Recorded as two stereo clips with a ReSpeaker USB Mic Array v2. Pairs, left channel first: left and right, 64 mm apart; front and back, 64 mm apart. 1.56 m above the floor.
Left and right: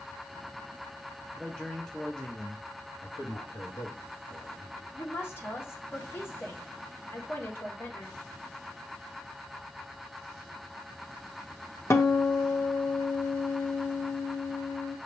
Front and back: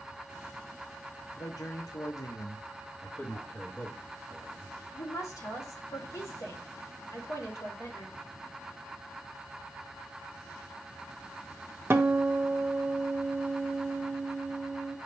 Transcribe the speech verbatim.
The journey towards England. I couldn't uh, wait. You must tell us, for his sake. I pointed to our bedroom.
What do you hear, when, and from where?
1.4 s a man speaking: 10° left, 0.7 m
3.0 s a man speaking: 65° left, 1.3 m
4.9 s a woman speaking: 35° left, 1.2 m
11.9 s a guitar: 135° left, 0.6 m